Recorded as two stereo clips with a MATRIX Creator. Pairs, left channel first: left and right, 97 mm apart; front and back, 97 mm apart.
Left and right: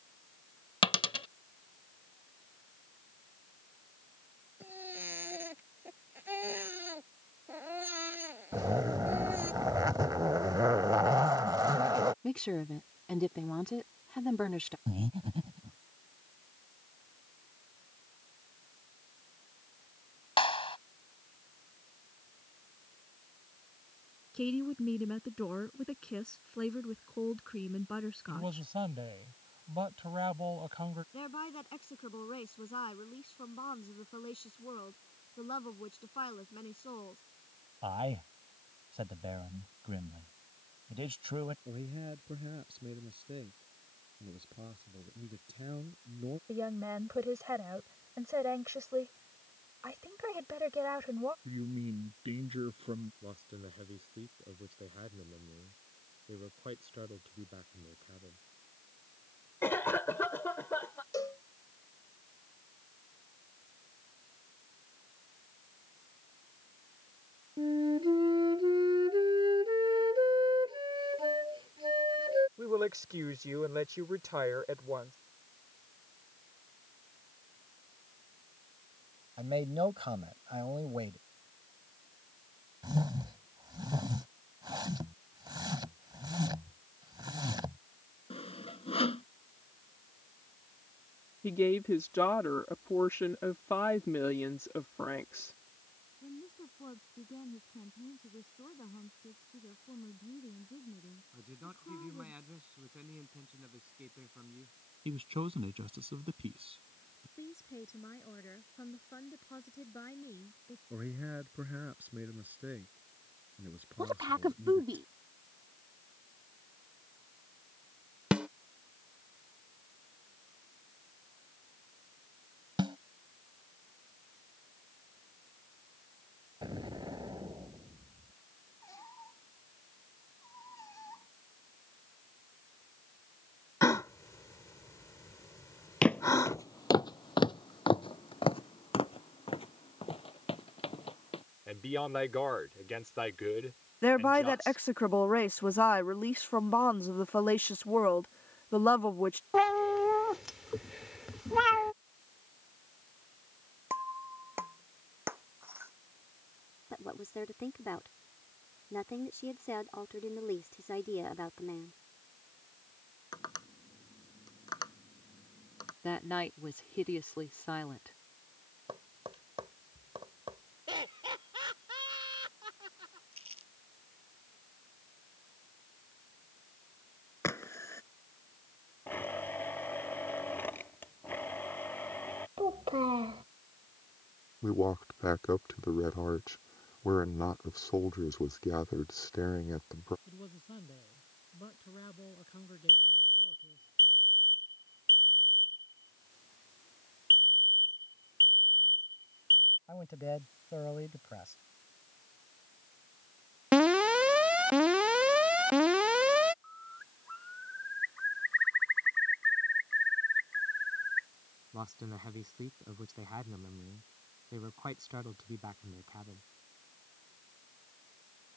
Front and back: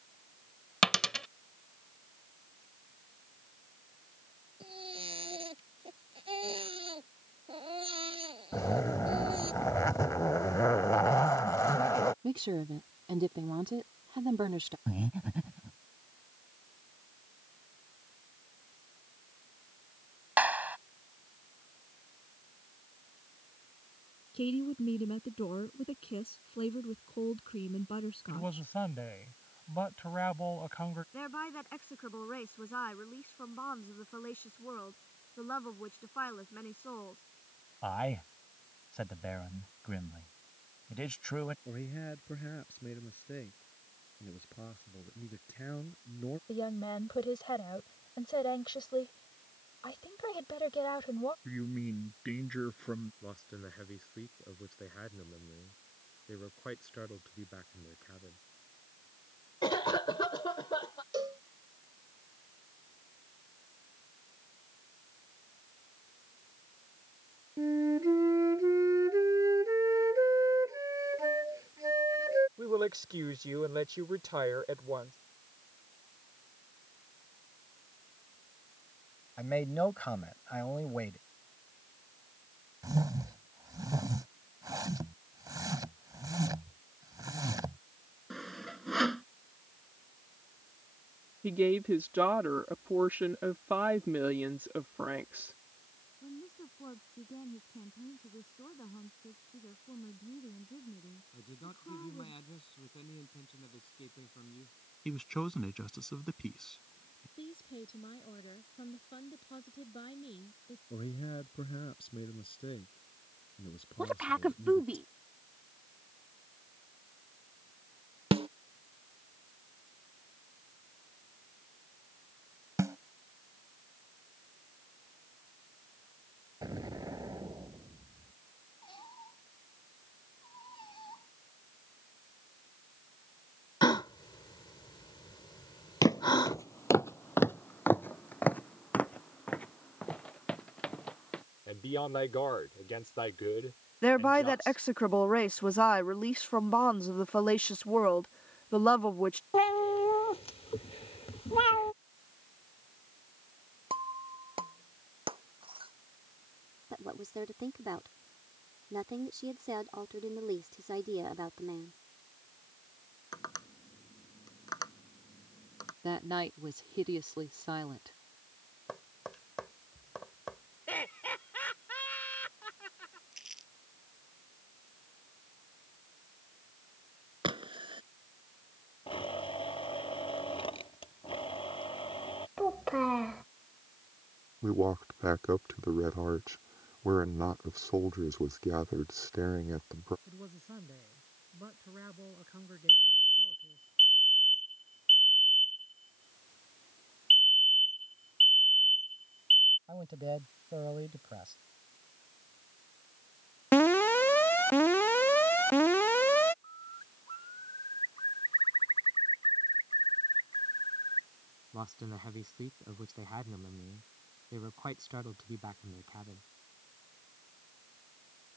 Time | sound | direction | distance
0.8 | a dropped coin | 85° left | ?
4.6 | a baby crying | 160° right | ?
8.5 | a zipper | 45° right | ?
12.2 | a woman speaking | 170° left | ?
14.9 | breathing | 105° right | ?
20.4 | a clap | 110° left | ?
24.3 | a woman speaking | 10° left | ?
28.3 | a man speaking | 70° right | ?
31.1 | a woman speaking | 70° left | ?
37.8 | a man speaking | 80° right | ?
41.6 | a man speaking | 70° right | ?
46.5 | a woman speaking | 30° right | ?
51.5 | a man speaking | 80° right | ?
53.2 | a man speaking | 85° right | ?
59.6 | a cough | 25° left | ?
61.1 | a cowbell | 140° left | ?
67.6 | a flute | 125° right | ?
72.6 | a woman speaking | 140° right | ?
79.4 | a man speaking | 75° right | ?
82.8 | a whoosh | 130° right | ?
88.3 | sawing | 90° left | ?
91.4 | a woman speaking | 130° left | ?
96.2 | a woman speaking | 50° left | ?
101.3 | a man speaking | 15° right | ?
105.0 | a man speaking | 85° right | ?
107.4 | a woman speaking | 30° left | ?
110.9 | a man speaking | 15° right | ?
114.0 | a woman speaking | 105° right | ?
118.3 | a snare drum | 170° right | ?
122.8 | a snare drum | 125° right | ?
126.6 | an explosion | 130° right | ?
128.8 | a squeak | 35° left | ?
133.8 | a gasp | 35° left | ?
136.0 | footsteps | 15° left | ?
141.7 | a man speaking | 5° left | ?
144.0 | a woman speaking | 55° left | ?
149.5 | a cat meowing | 5° right | ?
153.9 | breaking glass | 155° right | ?
156.9 | a woman speaking | 150° left | ?
163.3 | tapping | 45° left | ?
166.0 | a woman speaking | 160° left | ?
168.9 | tapping | 80° right | ?
170.9 | laughter | 70° right | ?
173.3 | crumpling | 95° right | ?
177.4 | a crack | 150° left | ?
179.1 | a blender | 20° left | ?
182.6 | a child speaking | 90° right | ?
184.6 | a man speaking | 135° left | ?
190.3 | a man speaking | 120° left | ?
192.9 | a fire alarm | 80° left | ?
199.9 | a man speaking | 150° left | ?
203.7 | an alarm | 35° right | ?
206.6 | a bird | 10° left | ?
211.7 | a man speaking | 135° right | ?